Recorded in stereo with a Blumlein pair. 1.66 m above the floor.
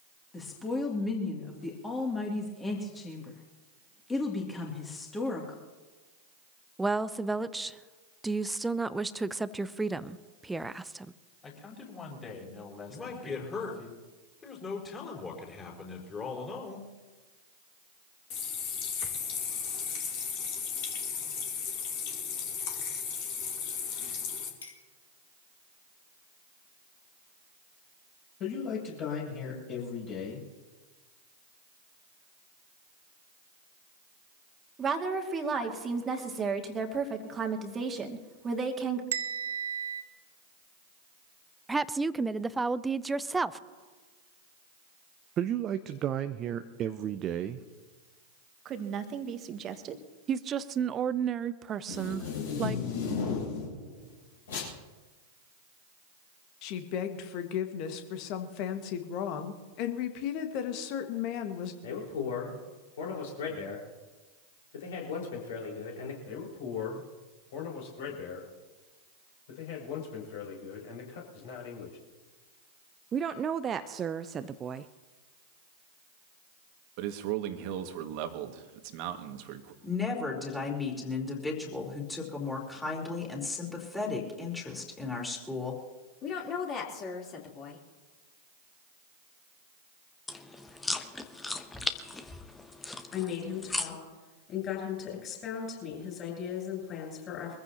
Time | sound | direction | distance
0.3 | a woman speaking | 15° left | 2.5 m
6.8 | a woman speaking | 5° right | 0.6 m
11.4 | a man speaking | 20° left | 5.5 m
12.9 | a man speaking | 20° left | 5.5 m
18.3 | a running tap | 40° left | 3 m
24.6 | a clink | 65° left | 2 m
28.4 | a man speaking | 40° left | 7.5 m
34.8 | a woman speaking | 20° right | 2.5 m
39.1 | a bell | 60° right | 1.2 m
41.7 | a woman speaking | 10° right | 0.6 m
45.4 | a man speaking | 30° right | 0.7 m
48.6 | a woman speaking | 30° right | 1.6 m
50.3 | a woman speaking | 25° right | 0.8 m
51.9 | tape being pulled | 60° left | 7.5 m
56.6 | a woman speaking | 40° left | 1.8 m
61.8 | a man speaking | 60° left | 4.5 m
66.2 | a man speaking | 55° left | 7 m
73.1 | a woman speaking | 25° right | 0.6 m
77.0 | a man speaking | 45° right | 1.9 m
79.8 | a woman speaking | 10° left | 4 m
86.2 | a woman speaking | 35° left | 3.5 m
90.3 | chewing | 10° left | 1.1 m
93.1 | a woman speaking | 30° left | 10 m